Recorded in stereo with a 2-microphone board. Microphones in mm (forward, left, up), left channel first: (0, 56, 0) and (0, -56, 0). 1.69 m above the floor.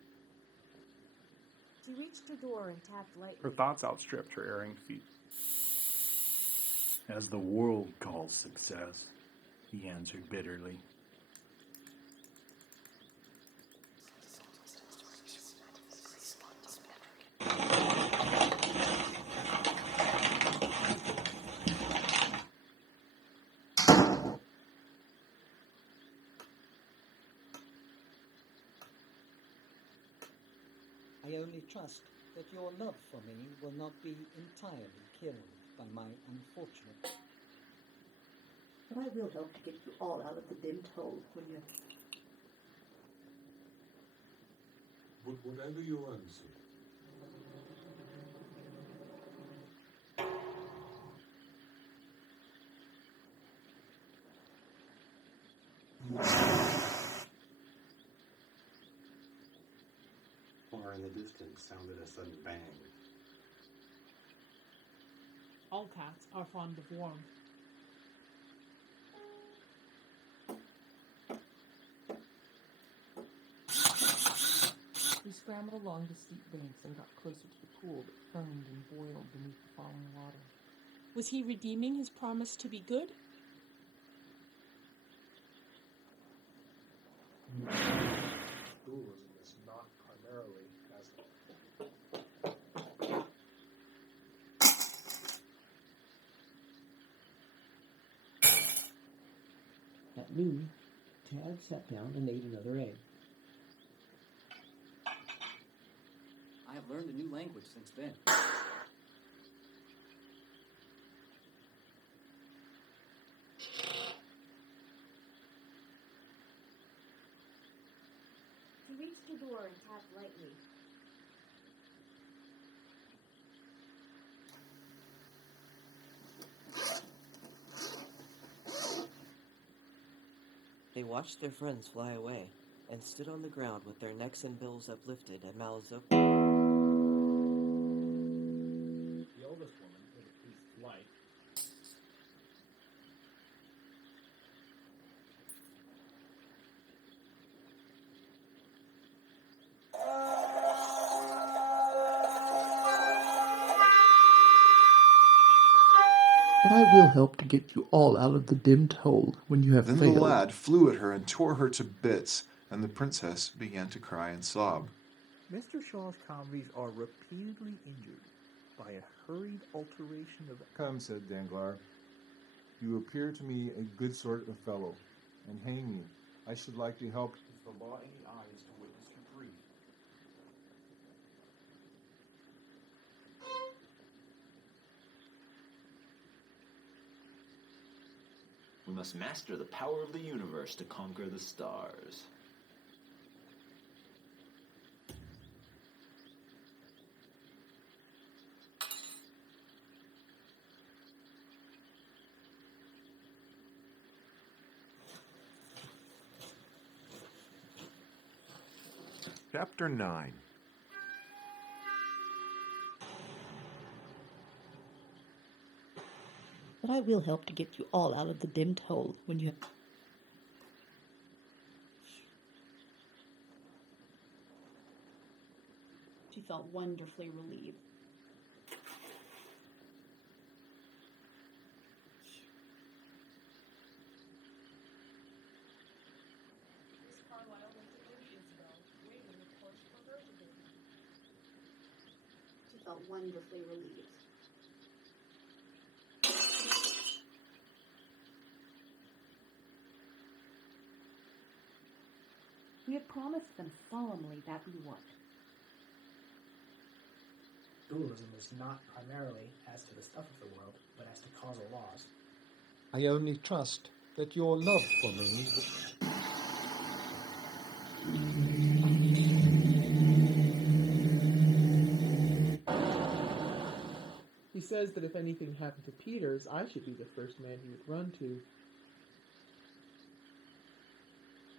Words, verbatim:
She reached her door and tapped lightly. Her thoughts outstripped her erring feet. As the world calls success, he answered bitterly. I only trust that your love for me will not be entirely killed by my unfortunate. But I will help to get you all out of the dimmed hole when you... But whatever your answer, far in the distance sounded a sudden bang. All cats are fond of warmth. We scrambled along the steep banks and got closer to the pool that foamed and boiled beneath the falling water. Was he redeeming his promise to be good? Dualism is not primarily as At noon, Tad sat down and ate another egg. I have learned a new language since then. He reached the door and tapped lightly. They watched their friends fly away and stood on the ground with their necks and bills uplifted and mouths open. The oldest woman with a priest's light But I will help to get you all out of the dimmed hole when you have then failed. Then the lad flew at her and tore her to bits, and the princess began to cry and sob. Mister Shaw's comedies are repeatedly injured by a hurried alteration of... Come, said Danglars. You appear to me a good sort of fellow, and hang me. I should like to help... If the law any eyes to witness you free. We must master the power of the universe to conquer the stars. Chapter nine. But I will help to get you all out of the dimmed hole when you... She felt wonderfully relieved. She felt wonderfully relieved. We had promised them solemnly that we would. Dualism is not primarily as to the stuff of the world, but as to causal laws. I only trust that your love for me... He says that if anything happened to Peters, I should be the first man he would run to.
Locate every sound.
1.8 s a woman speaking: 30° left (ahead or behind), 1.1 m
3.4 s a man speaking: 15° right (ahead or behind), 0.8 m
5.3 s a hiss: 50° right (ahead or behind), 0.9 m
7.1 s a man speaking: 15° left (ahead or behind), 0.9 m
11.3 s cutlery clinking: 40° right (ahead or behind), 2.5 m
14.0 s whispering: centre (ahead or behind), 0.7 m
17.4 s crumpling: 75° right (ahead or behind), 2.5 m
23.8 s a door slam: 30° left (ahead or behind), 0.6 m
26.4 s a clunk: 35° right (ahead or behind), 3 m
31.2 s a man speaking: 70° left (ahead or behind), 1.0 m
37.0 s a snare drum: 50° right (ahead or behind), 3 m
38.9 s a woman speaking: 25° right (ahead or behind), 3.5 m
41.7 s keys jangling: 15° left (ahead or behind), 0.8 m
45.2 s a man speaking: 60° right (ahead or behind), 4.5 m
47.0 s breathing: 75° right (ahead or behind), 3 m
50.2 s dishes clattering: 60° right (ahead or behind), 6.5 m
56.0 s a whoosh: 30° left (ahead or behind), 1.3 m
60.7 s a man speaking: 25° right (ahead or behind), 5 m
65.7 s a woman speaking: 65° right (ahead or behind), 0.8 m
69.1 s a piano: 35° right (ahead or behind), 4.5 m
70.5 s hammering: 75° right (ahead or behind), 6.5 m
73.7 s a drill: 70° right (ahead or behind), 6 m
75.2 s a woman speaking: 45° right (ahead or behind), 0.8 m
81.2 s a woman speaking: 55° right (ahead or behind), 0.6 m
87.5 s a whoosh: 10° right (ahead or behind), 3.5 m
88.8 s a man speaking: 35° right (ahead or behind), 4.5 m
91.2 s running footsteps: 65° right (ahead or behind), 6.5 m; by 93.3 s 70° right (ahead or behind), 4.5 m
94.6 s breaking glass: 30° left (ahead or behind), 1.0 m
98.4 s breaking glass: 15° right (ahead or behind), 1.5 m
100.2 s a man speaking: 55° right (ahead or behind), 1.1 m
104.5 s dishes clattering: 75° right (ahead or behind), 7 m
106.7 s a man speaking: 5° left (ahead or behind), 2.5 m
108.3 s a clap: 50° right (ahead or behind), 3 m
113.6 s a squeak: 40° right (ahead or behind), 1.3 m
118.8 s a woman speaking: 15° right (ahead or behind), 4 m
124.5 s a zipper: 35° left (ahead or behind), 0.9 m
130.9 s a man speaking: 55° right (ahead or behind), 0.8 m
136.1 s a guitar: 75° left (ahead or behind), 0.7 m
139.3 s a man speaking: 70° right (ahead or behind), 5 m
141.6 s a dropped coin: 40° right (ahead or behind), 2 m
145.5 s a dropped coin: 65° right (ahead or behind), 3.5 m
149.9 s a blender: 80° right, 6.5 m
152.8 s a flute: 70° right (ahead or behind), 3.5 m
156.6 s a woman speaking: 35° right (ahead or behind), 0.6 m
159.8 s a man speaking: 5° right (ahead or behind), 1.1 m
165.5 s a man speaking: 25° right (ahead or behind), 0.8 m
170.8 s a man speaking: 35° right (ahead or behind), 1.0 m
177.5 s a man speaking: 50° right (ahead or behind), 3.5 m
183.4 s a violin: 40° left (ahead or behind), 1.2 m
188.9 s a man speaking: 5° right (ahead or behind), 2 m
195.1 s a thud: 55° right (ahead or behind), 5.5 m
198.8 s cutlery clinking: 45° right (ahead or behind), 1.2 m
205.0 s footsteps: 70° right (ahead or behind), 5.5 m; by 209.4 s 35° right (ahead or behind), 1.9 m
209.5 s a man speaking: 20° left (ahead or behind), 0.7 m
210.9 s a flute: 10° right (ahead or behind), 5.5 m
213.0 s an explosion: 85° right, 6.5 m
216.8 s a woman speaking: 70° left (ahead or behind), 0.6 m
219.6 s keys jangling: 30° right (ahead or behind), 2.5 m
222.0 s whispering: 85° left, 1.0 m
226.3 s a woman speaking: 70° left (ahead or behind), 1.6 m
228.7 s a splash: 85° right, 4.5 m
232.2 s whispering: 85° right, 6.5 m
237.0 s a woman speaking: 85° right, 6 m
242.7 s a woman speaking: 30° right (ahead or behind), 4.5 m
246.2 s breaking glass: 20° right (ahead or behind), 5 m
252.9 s a woman speaking: 10° right (ahead or behind), 1.1 m
257.9 s a man speaking: 55° right (ahead or behind), 4 m
262.9 s a man speaking: 45° right (ahead or behind), 0.8 m
264.6 s a bird: 25° right (ahead or behind), 4.5 m
266.0 s singing: 35° left (ahead or behind), 1.0 m
272.7 s an explosion: 50° right (ahead or behind), 4.5 m
274.5 s a woman speaking: 55° left (ahead or behind), 0.7 m